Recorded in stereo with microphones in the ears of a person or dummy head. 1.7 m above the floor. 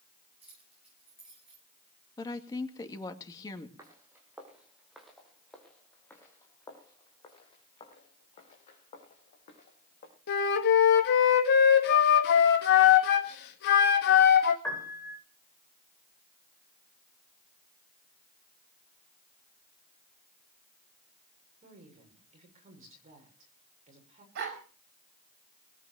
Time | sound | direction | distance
0.4 | keys jangling | centre (ahead or behind) | 10 m
2.2 | a woman speaking | 15° left (ahead or behind) | 2.5 m
3.8 | footsteps | 10° right (ahead or behind) | 4 m
10.3 | a flute | 65° left (ahead or behind) | 1.8 m
14.6 | a piano | 15° left (ahead or behind) | 8 m
21.6 | a woman speaking | 30° right (ahead or behind) | 6.5 m
24.4 | a dog barking | 55° right (ahead or behind) | 5 m